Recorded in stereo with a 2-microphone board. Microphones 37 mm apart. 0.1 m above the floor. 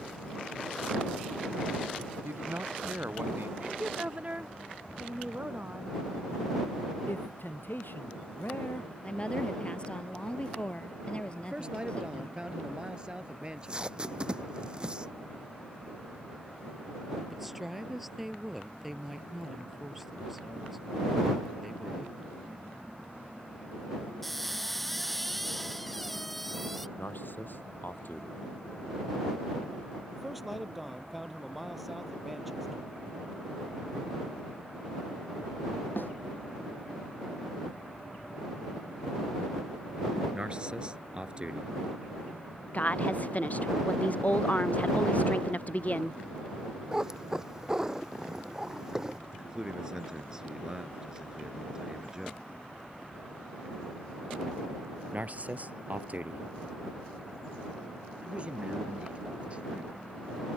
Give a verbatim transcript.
You do not care what the... Thank you, Governor. And he wrote on, if temptation is rare... My mother had passed on long before, and there was nothing... First light of dawn found him a mile south of Manchester. But strive as they would, they might not enforce themselves. They would. Narcissus, off duty. First light of dawn found him a mile south of Manchester. Narcissus, off duty. God has finished what these old arms had only strength enough to begin. Concluding the sentence, he laughed as if he had meant to aim a joke. Narcissus, off duty. It was a mere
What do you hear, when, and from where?
2.2 s a man speaking: 80° right
3.6 s a woman speaking: 40° right (ahead or behind)
7.1 s a man speaking: 70° left (ahead or behind)
9.0 s a woman speaking: 30° left (ahead or behind)
11.4 s a man speaking: 25° right (ahead or behind)
13.4 s tape being pulled: 25° right (ahead or behind)
17.3 s a woman speaking: 5° right (ahead or behind)
24.2 s a squeak: centre (ahead or behind)
27.0 s a man speaking: 65° left (ahead or behind)
30.1 s a man speaking: centre (ahead or behind)
36.0 s a snare drum: 70° left (ahead or behind)
40.3 s a man speaking: 30° right (ahead or behind)
42.7 s a woman speaking: 45° left (ahead or behind)
46.9 s a cat meowing: 15° right (ahead or behind)
49.3 s a man speaking: 20° right (ahead or behind)
55.1 s a man speaking: 45° right (ahead or behind)
58.2 s a man speaking: 35° right (ahead or behind)